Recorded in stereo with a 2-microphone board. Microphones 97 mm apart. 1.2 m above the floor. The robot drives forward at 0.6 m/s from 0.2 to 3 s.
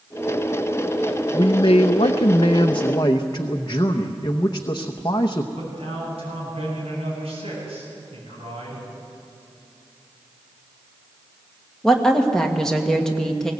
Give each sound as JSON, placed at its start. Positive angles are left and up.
{"t": 1.3, "sound": "a man speaking", "side_deg": 55, "distance_m": 0.7}
{"t": 5.5, "sound": "a man speaking", "side_deg": -80, "distance_m": 8.5}
{"t": 11.8, "sound": "a woman speaking", "side_deg": 5, "distance_m": 1.8}